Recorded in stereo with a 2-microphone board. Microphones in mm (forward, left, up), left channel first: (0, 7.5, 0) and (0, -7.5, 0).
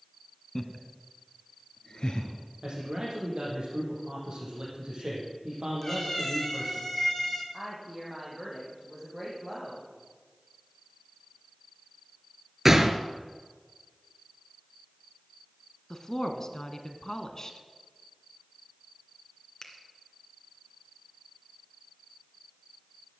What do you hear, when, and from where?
0.6 s laughter: 25° left (ahead or behind), 1.3 m; by 2.3 s 60° left (ahead or behind), 2.5 m
2.6 s a man speaking: 65° right (ahead or behind), 6 m
5.8 s a cat meowing: 20° left (ahead or behind), 3 m
7.5 s a woman speaking: 15° right (ahead or behind), 6 m
12.7 s a gunshot: 20° right (ahead or behind), 1.1 m
15.9 s a woman speaking: 30° left (ahead or behind), 1.6 m
19.6 s a finger snap: 40° left (ahead or behind), 2 m